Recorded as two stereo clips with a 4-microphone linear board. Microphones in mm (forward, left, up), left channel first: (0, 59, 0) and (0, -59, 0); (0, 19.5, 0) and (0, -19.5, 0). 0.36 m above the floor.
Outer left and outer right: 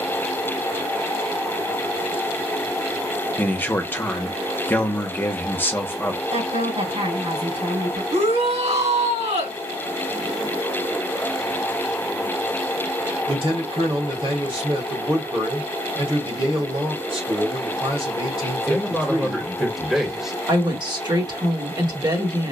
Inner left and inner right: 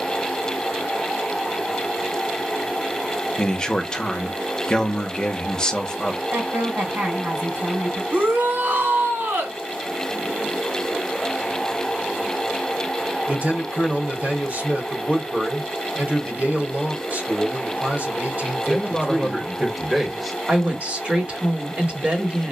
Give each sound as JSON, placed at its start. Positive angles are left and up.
{"t": 3.4, "sound": "a man speaking", "side_deg": 15, "distance_m": 0.8}
{"t": 6.3, "sound": "a woman speaking", "side_deg": -70, "distance_m": 3.0}
{"t": 8.1, "sound": "a shout", "side_deg": -65, "distance_m": 2.5}
{"t": 13.3, "sound": "a man speaking", "side_deg": -50, "distance_m": 1.8}
{"t": 18.7, "sound": "a man speaking", "side_deg": -5, "distance_m": 1.2}
{"t": 20.5, "sound": "a woman speaking", "side_deg": -40, "distance_m": 1.4}